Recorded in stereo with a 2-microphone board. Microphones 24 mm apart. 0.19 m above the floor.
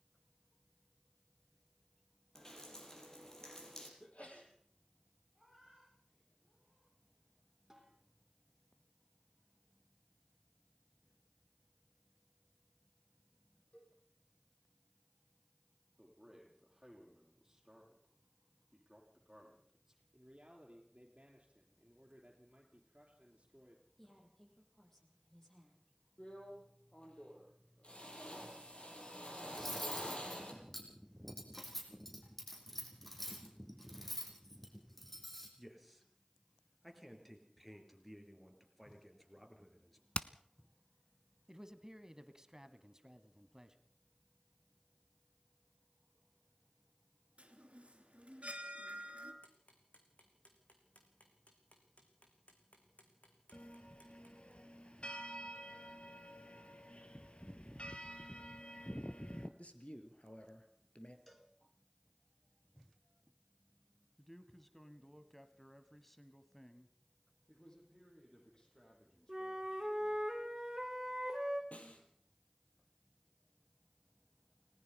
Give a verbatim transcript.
Though brave, the highwayman was startled. He dropped the garment. In reality, they banished him in order that he might be crushed and destroyed. He had a paper parcel in his hand. Drill on door. Yes. I can't take pay to lead anyone to fight against Robin Hood and his... It was a period of extravagance rather than pleasure. This view, however, demands... The Duke is going to look after every single thing. It was a period of extravagance.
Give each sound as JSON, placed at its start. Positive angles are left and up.
{"t": 2.4, "sound": "dripping", "side_deg": 25, "distance_m": 4.5}
{"t": 4.0, "sound": "a sneeze", "side_deg": 65, "distance_m": 6.0}
{"t": 5.3, "sound": "a cat meowing", "side_deg": 20, "distance_m": 8.0}
{"t": 7.7, "sound": "a snare drum", "side_deg": -15, "distance_m": 6.5}
{"t": 13.7, "sound": "a cowbell", "side_deg": 65, "distance_m": 7.0}
{"t": 16.0, "sound": "a man speaking", "side_deg": -15, "distance_m": 8.0}
{"t": 20.1, "sound": "a man speaking", "side_deg": -50, "distance_m": 3.0}
{"t": 24.0, "sound": "a woman speaking", "side_deg": 15, "distance_m": 6.0}
{"t": 26.2, "sound": "a drill", "side_deg": 50, "distance_m": 5.5}
{"t": 29.5, "sound": "cutlery clinking", "side_deg": 10, "distance_m": 4.5}
{"t": 35.6, "sound": "a man speaking", "side_deg": 5, "distance_m": 4.0}
{"t": 40.1, "sound": "hammering", "side_deg": 60, "distance_m": 0.7}
{"t": 41.5, "sound": "a man speaking", "side_deg": -25, "distance_m": 1.3}
{"t": 47.4, "sound": "a chime", "side_deg": -60, "distance_m": 3.0}
{"t": 49.4, "sound": "ticking", "side_deg": 75, "distance_m": 3.5}
{"t": 53.5, "sound": "a bell", "side_deg": 55, "distance_m": 1.3}
{"t": 59.6, "sound": "a man speaking", "side_deg": 65, "distance_m": 3.0}
{"t": 61.3, "sound": "a cowbell", "side_deg": 5, "distance_m": 2.0}
{"t": 64.2, "sound": "a man speaking", "side_deg": 5, "distance_m": 1.0}
{"t": 67.5, "sound": "a man speaking", "side_deg": 25, "distance_m": 7.5}
{"t": 69.3, "sound": "a flute", "side_deg": -15, "distance_m": 3.0}
{"t": 71.7, "sound": "a snare drum", "side_deg": 65, "distance_m": 3.0}